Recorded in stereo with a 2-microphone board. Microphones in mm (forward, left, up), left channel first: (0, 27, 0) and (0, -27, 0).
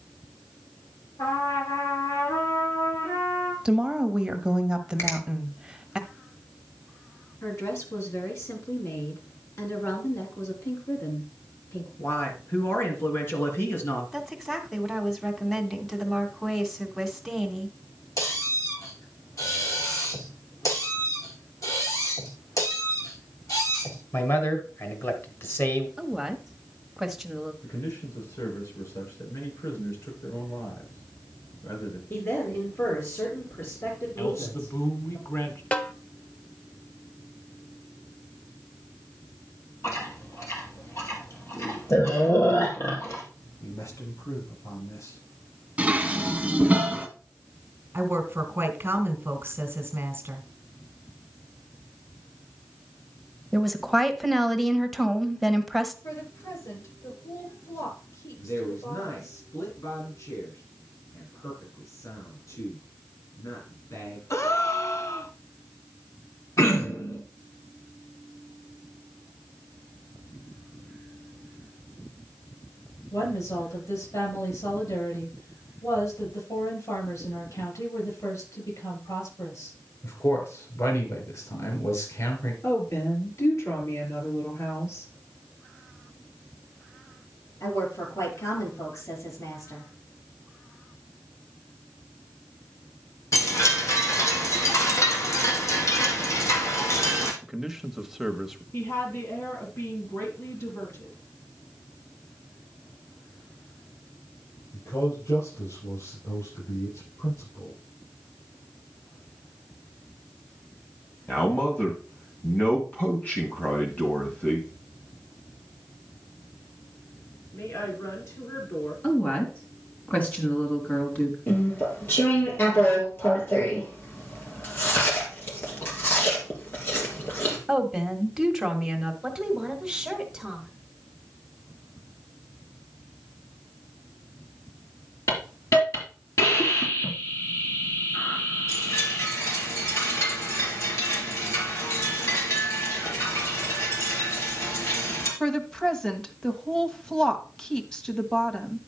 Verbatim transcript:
Tomorrow we are going up the mountain. Her dress was very simply made, and around the neck was a pink ribbon. Pink. Why, who are influential if he is not? That's exactly what I was recommending to the Marquess of Guestani. My mother, I neglected to say... A what? Questioned the look. The conditions of service were such that many prisoners took their own lives, rather than... He then infers certain prospective movements. Else the boon we grant... We must improve upon this. I work for quite common folks, says his master. There was a quiet finality in her tone that impressed... For the present, the whole flock keeps... There was nice split-bottom chairs, and perfectly sound, too. Not bad. One result of this family solidarity was that the foreign farmers in our county were the first to become prosperous. Of course, Bunny by this time was scampering. Oh, Ben, do draw me another little house. I work for quite common folks, says his master. The conditions of service. He had the air of being greatly diverted. Because justice was supposed to be its principle. Now, Mother, no poaching, cried Dorothy. May I run to her door? A what? Questioned the little girl, Duke. Chewing apple, part three. Oh, Ben, do draw me another. What do we want of the shirt, Tom? For the present, the whole flock keeps to the bottom,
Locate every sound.
1.2 s a trumpet: 85° left, 5 m
3.6 s a woman speaking: 15° right (ahead or behind), 1.1 m
5.0 s a finger snap: 55° left (ahead or behind), 2 m
7.4 s a woman speaking: 55° left (ahead or behind), 3 m
12.0 s a man speaking: 50° left (ahead or behind), 3 m
14.1 s a woman speaking: centre (ahead or behind), 1.9 m
18.2 s a squeak: 85° left, 3 m
24.1 s a man speaking: 55° left (ahead or behind), 1.7 m
26.0 s a woman speaking: 5° right (ahead or behind), 1.3 m
27.6 s a man speaking: 75° left (ahead or behind), 5 m
32.1 s a man speaking: 50° left (ahead or behind), 4 m
34.2 s a man speaking: 60° left (ahead or behind), 2.5 m
35.7 s a snare drum: 25° left (ahead or behind), 0.7 m
39.8 s chewing: 55° left (ahead or behind), 2 m
43.6 s a man speaking: 80° left, 6.5 m
45.8 s dishes clattering: 20° right (ahead or behind), 1.8 m
47.9 s a woman speaking: 40° right (ahead or behind), 1.6 m
53.5 s a woman speaking: centre (ahead or behind), 1.0 m
56.0 s a woman speaking: 80° left, 5.5 m
58.4 s a man speaking: 70° left (ahead or behind), 6 m
64.3 s a gasp: 60° left (ahead or behind), 0.8 m
66.6 s throat clearing: 70° left (ahead or behind), 2.5 m
73.1 s a woman speaking: 80° left, 6.5 m
80.0 s a man speaking: 75° left (ahead or behind), 3.5 m
82.6 s a woman speaking: 75° left (ahead or behind), 6 m
87.6 s a woman speaking: 80° left, 8 m
93.3 s a chime: 65° left (ahead or behind), 1.7 m
97.4 s a man speaking: 5° right (ahead or behind), 1.0 m
98.7 s a woman speaking: 60° left (ahead or behind), 5 m
104.7 s a man speaking: 80° left, 6 m
111.3 s a man speaking: 30° left (ahead or behind), 1.9 m
117.5 s a woman speaking: 70° left (ahead or behind), 3.5 m
119.0 s a woman speaking: 25° left (ahead or behind), 3 m
121.5 s chewing: 45° left (ahead or behind), 2.5 m
127.7 s a woman speaking: 5° right (ahead or behind), 1.7 m
129.2 s a woman speaking: 10° right (ahead or behind), 1.8 m
135.3 s a hiss: 70° left (ahead or behind), 5 m
138.7 s a chime: 65° left (ahead or behind), 4 m
145.4 s a woman speaking: 15° left (ahead or behind), 1.4 m